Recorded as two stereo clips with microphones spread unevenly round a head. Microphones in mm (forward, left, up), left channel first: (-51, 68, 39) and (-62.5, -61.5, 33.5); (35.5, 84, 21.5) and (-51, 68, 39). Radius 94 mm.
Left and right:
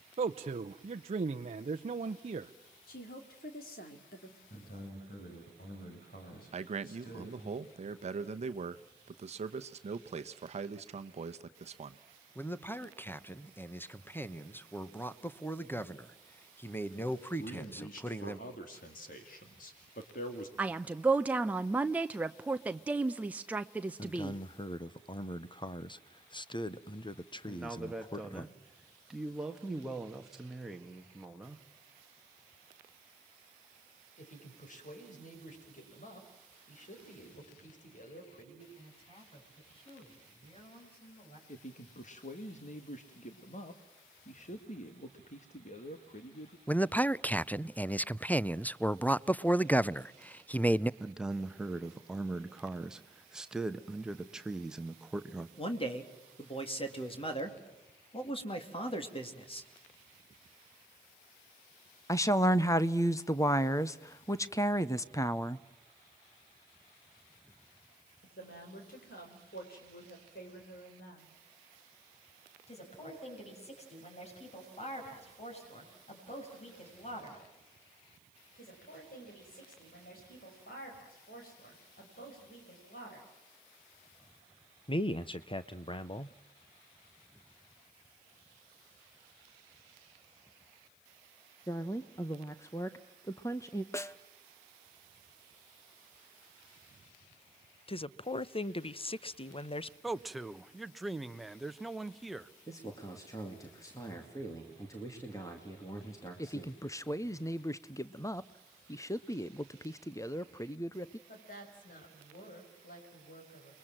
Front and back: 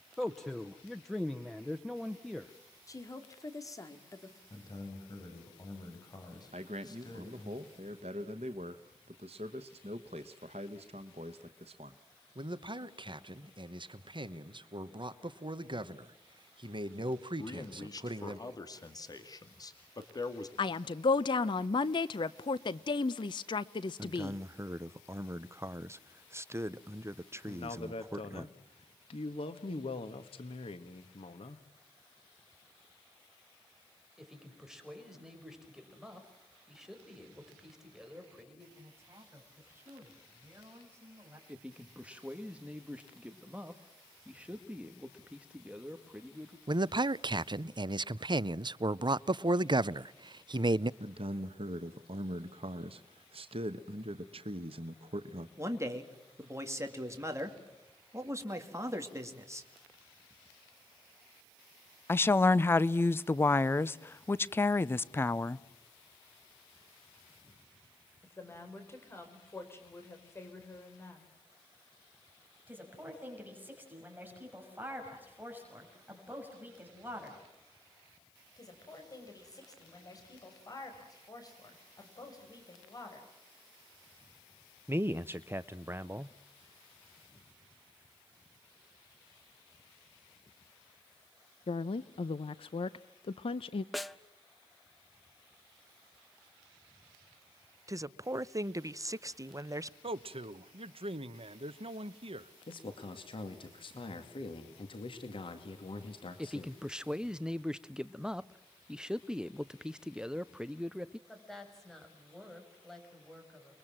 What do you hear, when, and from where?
0.2 s a man speaking: 70° right, 0.8 m
2.9 s a woman speaking: 60° left, 2.5 m
4.5 s a man speaking: 55° left, 6 m
6.5 s a man speaking: 130° right, 0.9 m
12.3 s a man speaking: 160° left, 1.2 m
17.4 s a man speaking: 55° left, 2.5 m
20.6 s a woman speaking: 15° right, 0.7 m
24.0 s a man speaking: 130° left, 0.9 m
27.5 s a man speaking: 5° right, 1.5 m
34.2 s a man speaking: 105° left, 6 m
38.8 s a man speaking: 125° left, 6 m
41.5 s a man speaking: 115° left, 1.7 m
46.7 s a man speaking: 165° left, 0.5 m
51.0 s a man speaking: straight behind, 1.1 m
55.6 s a man speaking: 130° left, 2.5 m
62.1 s a woman speaking: 30° left, 0.7 m
68.2 s a woman speaking: 70° left, 6 m
72.7 s a woman speaking: 120° left, 6.5 m
78.6 s a woman speaking: 55° left, 6 m
84.9 s a man speaking: 120° left, 0.7 m
91.7 s a woman speaking: 10° left, 0.7 m
93.9 s a snare drum: 125° left, 0.6 m
97.9 s a woman speaking: 135° left, 0.7 m
100.0 s a man speaking: 175° left, 1.0 m
102.7 s a man speaking: 15° left, 2.5 m
106.4 s a man speaking: 90° left, 0.5 m
111.3 s a woman speaking: 95° left, 7 m